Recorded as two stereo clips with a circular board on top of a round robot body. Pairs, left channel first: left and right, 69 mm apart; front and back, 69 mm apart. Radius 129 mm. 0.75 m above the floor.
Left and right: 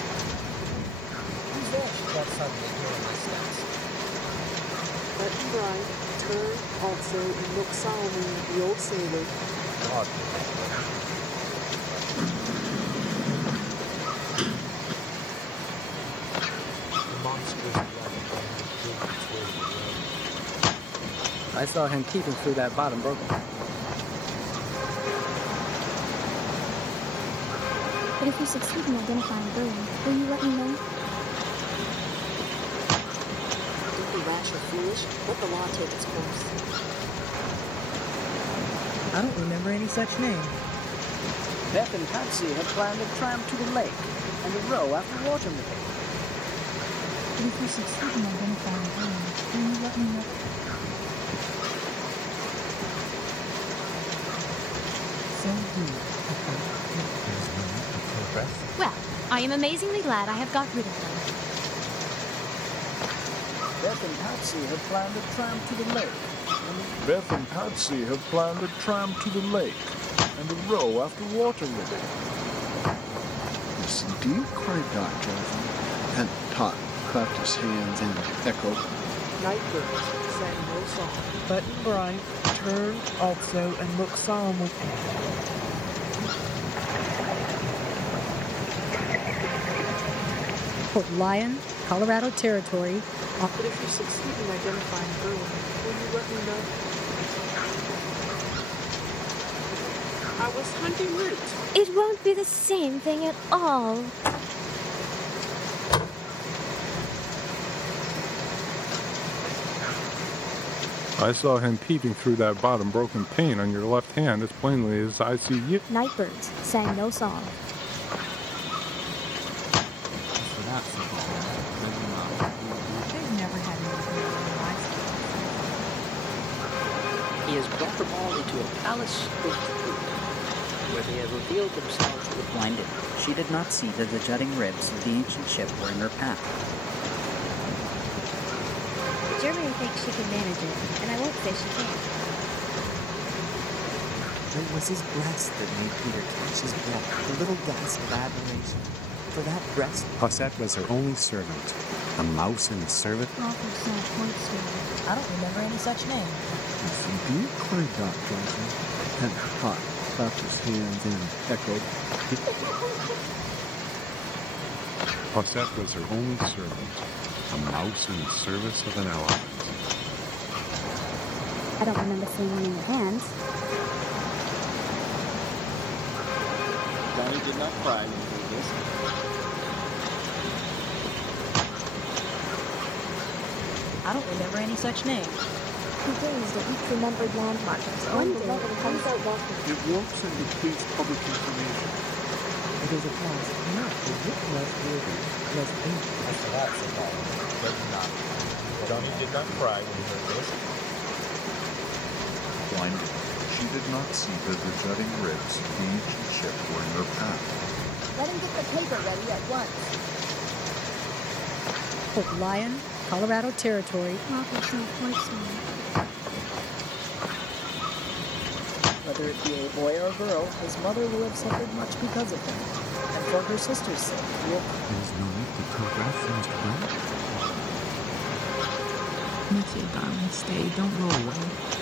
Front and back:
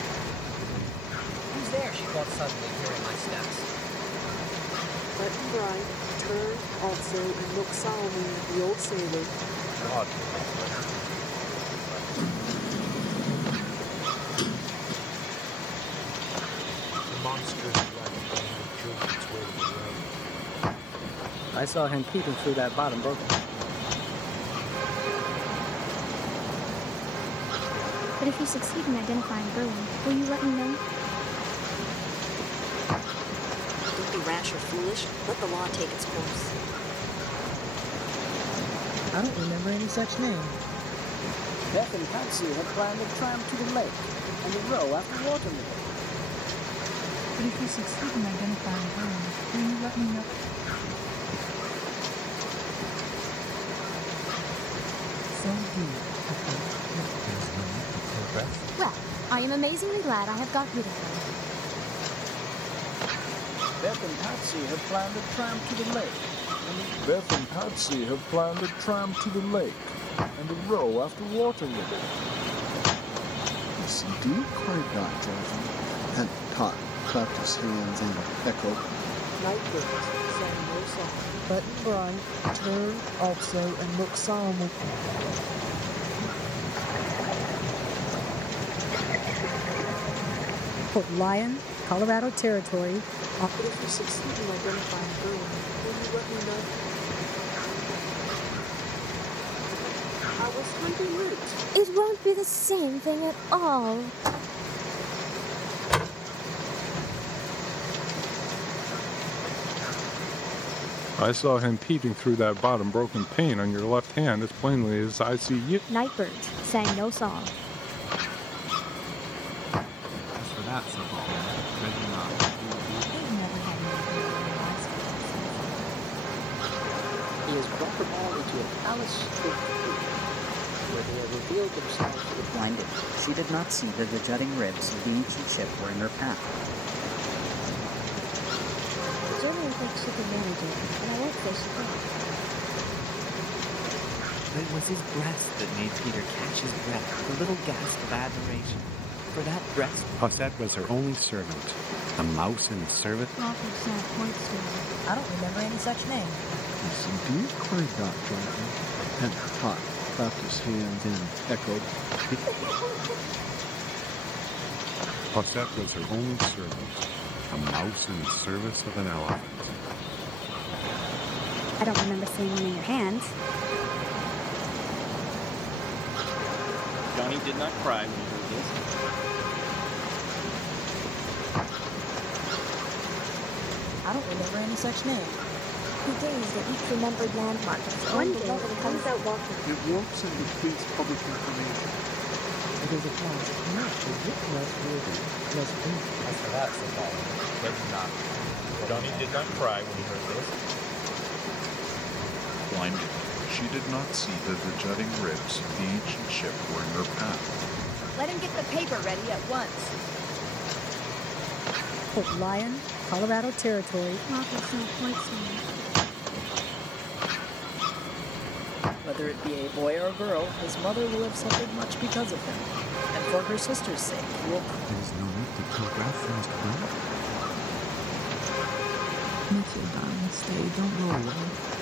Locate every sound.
1.5 s a man speaking: 100° right
5.2 s a woman speaking: 45° right
9.8 s a man speaking: 60° right
12.1 s a sliding door: 15° right
17.1 s a man speaking: 85° left
21.5 s a man speaking: 40° right
28.2 s a woman speaking: 100° right
34.0 s a woman speaking: 85° right
39.1 s a man speaking: 145° left
41.7 s a man speaking: 10° left
47.4 s a woman speaking: 100° right
55.3 s a woman speaking: 120° right
57.3 s a man speaking: 135° left
58.8 s a woman speaking: 165° right
63.8 s a man speaking: 110° left
67.0 s a man speaking: 15° right
73.8 s a man speaking: 10° left
79.4 s a woman speaking: 10° right
81.5 s a woman speaking: 160° left
84.8 s breathing: 30° left
91.0 s a woman speaking: 15° right
93.6 s a woman speaking: 15° right
100.4 s a woman speaking: 175° left
101.8 s a woman speaking: 165° right
104.2 s a door slam: 145° left
105.9 s a door slam: 85° left
111.2 s a man speaking: 55° right
115.9 s a woman speaking: 75° left
120.4 s a man speaking: 100° right
123.1 s a woman speaking: 15° left
127.5 s a man speaking: straight behind
132.5 s a man speaking: 140° left
139.3 s a woman speaking: 175° left
144.5 s a man speaking: 65° right
150.2 s a man speaking: 120° left
153.4 s a woman speaking: 75° right
155.1 s a man speaking: 60° left
156.8 s a man speaking: 60° right
162.5 s a giggle: 130° right
165.3 s a man speaking: 140° right
171.8 s a woman speaking: 85° right
177.2 s a man speaking: 105° right
184.0 s a man speaking: 165° left
186.1 s a woman speaking: 130° right
188.1 s a woman speaking: 75° right
189.7 s a man speaking: 35° right
192.8 s a woman speaking: 145° right
196.2 s a man speaking: 100° left
198.9 s a man speaking: 65° left
202.7 s a man speaking: 80° left
208.2 s a woman speaking: 90° right
212.2 s a woman speaking: 5° right
214.3 s a woman speaking: 125° right
219.0 s a man speaking: 85° left
224.9 s a man speaking: 140° left
229.5 s a woman speaking: 175° left